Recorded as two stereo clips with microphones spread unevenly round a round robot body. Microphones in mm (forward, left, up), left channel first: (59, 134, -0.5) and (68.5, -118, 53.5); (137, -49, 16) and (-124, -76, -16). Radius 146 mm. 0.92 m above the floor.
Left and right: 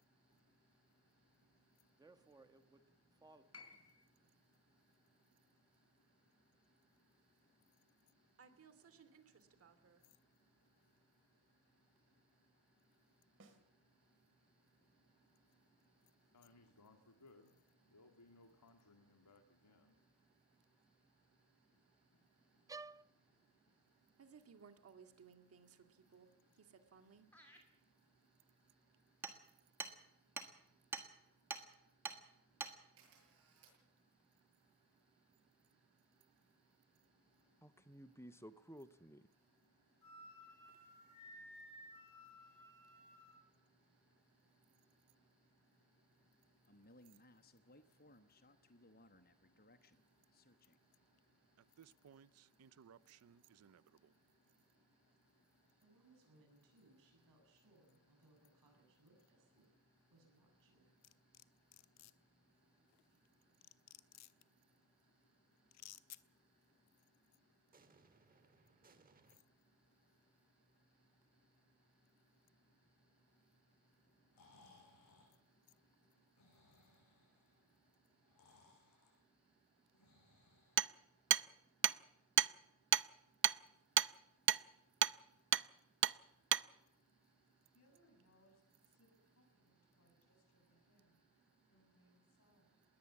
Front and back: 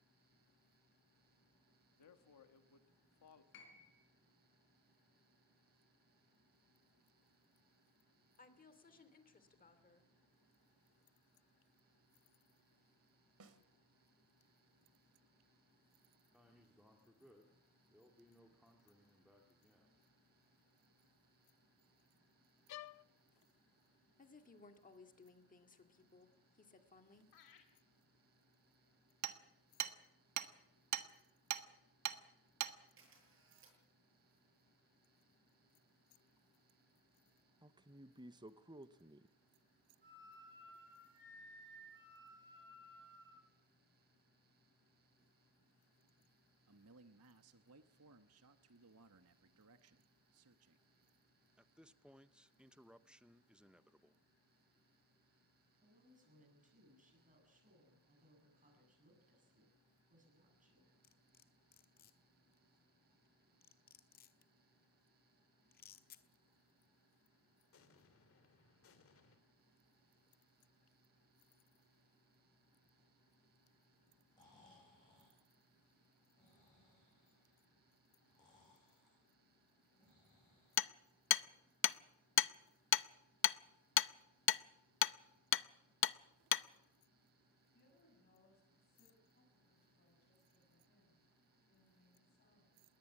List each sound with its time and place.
2.0 s a man speaking: 10° right, 2.0 m
3.5 s a piano: 60° left, 4 m
8.4 s a woman speaking: 55° right, 3 m
13.4 s a snare drum: 140° right, 2.5 m
16.3 s a man speaking: 95° left, 1.8 m
22.7 s a violin: 5° right, 0.7 m
24.2 s a woman speaking: 55° right, 2.5 m
27.3 s laughter: 10° left, 2.5 m
29.2 s hammering: 175° right, 1.4 m
33.0 s a camera shutter: 135° right, 9 m
37.6 s a man speaking: 140° left, 0.7 m
40.0 s a flute: 120° left, 9.5 m
46.7 s a man speaking: 145° left, 0.9 m
51.6 s a man speaking: 95° right, 0.8 m
55.8 s a woman speaking: 115° right, 8 m
61.0 s cutlery clinking: 65° left, 1.0 m
67.7 s an explosion: 30° right, 2.5 m
74.3 s snoring: 80° left, 10 m
80.8 s hammering: 40° right, 0.7 m
87.7 s a woman speaking: 65° left, 8 m